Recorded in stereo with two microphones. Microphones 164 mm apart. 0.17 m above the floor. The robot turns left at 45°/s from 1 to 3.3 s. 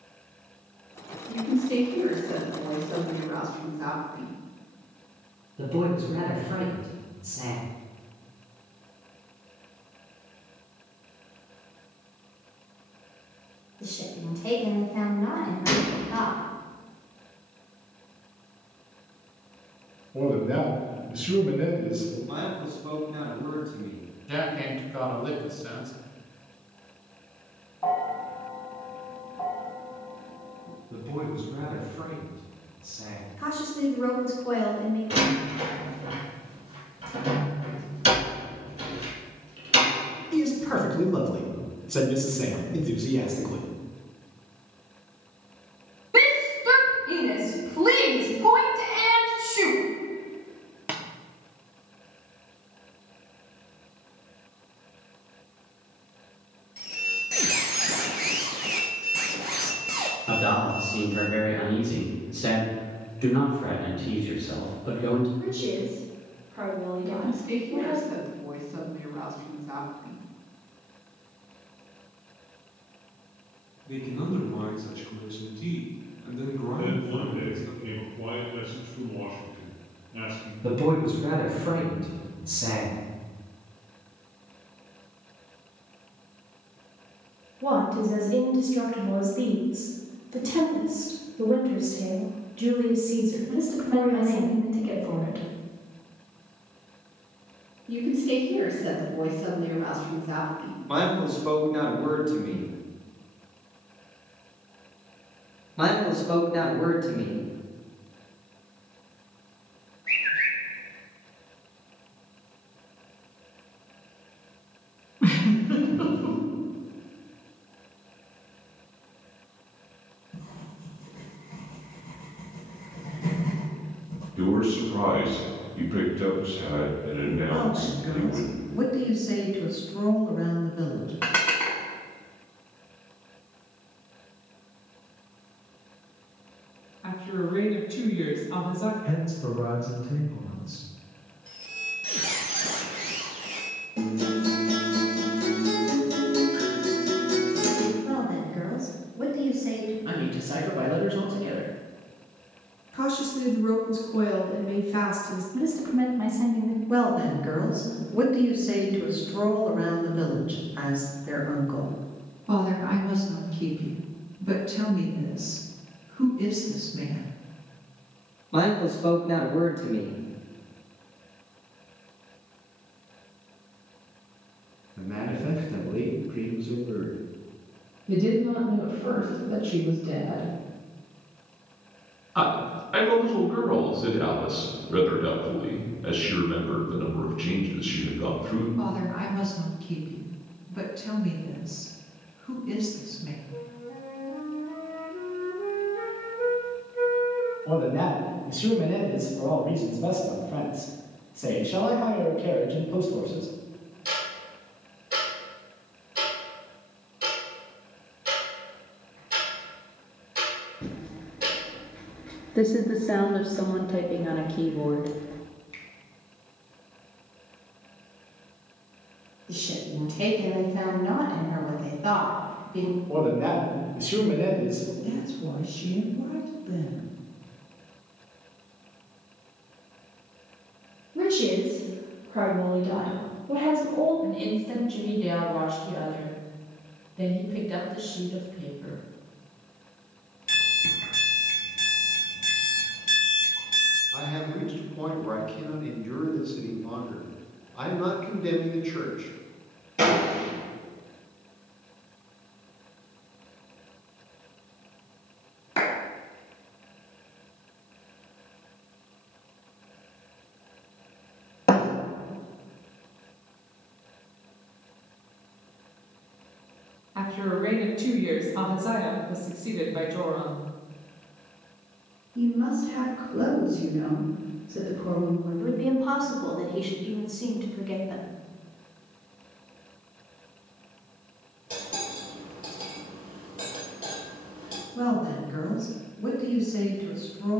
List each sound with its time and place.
1.3 s a woman speaking: 15° right (ahead or behind), 1.7 m; by 4.3 s 25° right (ahead or behind), 1.7 m
5.6 s a man speaking: 45° right (ahead or behind), 2 m
13.8 s a woman speaking: 20° left (ahead or behind), 1.2 m
15.7 s a gunshot: 20° left (ahead or behind), 1.2 m
20.1 s a man speaking: 5° right (ahead or behind), 1.3 m
22.3 s a man speaking: 30° right (ahead or behind), 1.7 m
24.3 s a man speaking: centre (ahead or behind), 1.2 m
27.8 s a bell: 20° left (ahead or behind), 1.0 m
30.9 s a man speaking: 35° right (ahead or behind), 2.0 m
33.4 s a woman speaking: 15° left (ahead or behind), 1.1 m
35.1 s a door slam: 40° right (ahead or behind), 1.6 m
40.3 s a man speaking: centre (ahead or behind), 1.1 m
46.1 s a shout: 25° right (ahead or behind), 1.3 m
50.9 s tapping: 15° right (ahead or behind), 0.6 m
56.8 s a squeak: 70° right (ahead or behind), 0.7 m
60.3 s a man speaking: 40° left (ahead or behind), 1.4 m
65.4 s a woman speaking: 20° right (ahead or behind), 1.5 m
67.0 s a woman speaking: 20° right (ahead or behind), 1.0 m
73.8 s a man speaking: 30° left (ahead or behind), 1.8 m
76.8 s a man speaking: 45° right (ahead or behind), 1.9 m
80.6 s a man speaking: 35° right (ahead or behind), 1.9 m
87.6 s a woman speaking: 55° right (ahead or behind), 2 m
93.5 s a woman speaking: 15° right (ahead or behind), 1.4 m
97.9 s a woman speaking: 40° right (ahead or behind), 2.0 m
100.9 s a man speaking: 5° right (ahead or behind), 1.1 m
105.8 s a man speaking: 5° left (ahead or behind), 1.5 m
110.1 s a bird: 25° left (ahead or behind), 0.9 m
115.2 s a giggle: 10° left (ahead or behind), 1.6 m
120.3 s writing: 60° left (ahead or behind), 1.4 m
124.4 s a man speaking: 40° right (ahead or behind), 1.6 m
127.5 s a woman speaking: 20° left (ahead or behind), 1.4 m
131.2 s dishes clattering: 10° left (ahead or behind), 0.7 m
137.0 s a woman speaking: 35° left (ahead or behind), 1.3 m
139.0 s a man speaking: 20° left (ahead or behind), 1.5 m
141.5 s a squeak: 50° right (ahead or behind), 0.6 m
144.0 s a guitar: 45° right (ahead or behind), 1.9 m
148.0 s a woman speaking: 20° right (ahead or behind), 1.8 m
150.1 s a man speaking: 40° right (ahead or behind), 1.9 m
152.9 s a woman speaking: 35° left (ahead or behind), 1.5 m
155.5 s a woman speaking: 20° right (ahead or behind), 1.1 m
156.9 s a woman speaking: 10° right (ahead or behind), 1.2 m
162.5 s a woman speaking: 35° right (ahead or behind), 1.5 m
168.5 s a man speaking: 40° left (ahead or behind), 1.3 m
175.0 s a man speaking: 5° right (ahead or behind), 1.3 m
178.1 s a woman speaking: 40° right (ahead or behind), 2 m
182.3 s a man speaking: 5° right (ahead or behind), 1.4 m
188.8 s a woman speaking: 5° left (ahead or behind), 1.7 m
193.5 s a flute: 55° left (ahead or behind), 1.1 m
197.7 s a man speaking: 15° left (ahead or behind), 1.4 m
204.1 s ticking: 70° right (ahead or behind), 1.6 m
210.8 s typing on a keyboard: 5° left (ahead or behind), 0.5 m
215.7 s a finger snap: 35° left (ahead or behind), 1.2 m
219.5 s a woman speaking: 50° right (ahead or behind), 1.8 m
223.1 s a man speaking: 15° right (ahead or behind), 1.1 m
225.0 s a woman speaking: 45° left (ahead or behind), 1.4 m
231.2 s a woman speaking: 45° right (ahead or behind), 1.8 m
234.2 s a woman speaking: 5° left (ahead or behind), 1.7 m
240.5 s an alarm clock: 60° left (ahead or behind), 1.0 m
244.1 s a man speaking: 5° left (ahead or behind), 1.2 m
250.0 s a gunshot: 60° right (ahead or behind), 1.8 m
255.8 s a clap: 40° left (ahead or behind), 1.6 m
261.7 s a thud: 80° left, 1.0 m
267.1 s a woman speaking: 25° right (ahead or behind), 1.1 m
272.4 s a woman speaking: 35° right (ahead or behind), 1.8 m
275.6 s a woman speaking: centre (ahead or behind), 1.2 m
281.7 s cutlery clinking: 55° right (ahead or behind), 1.4 m
284.9 s a woman speaking: 20° left (ahead or behind), 1.8 m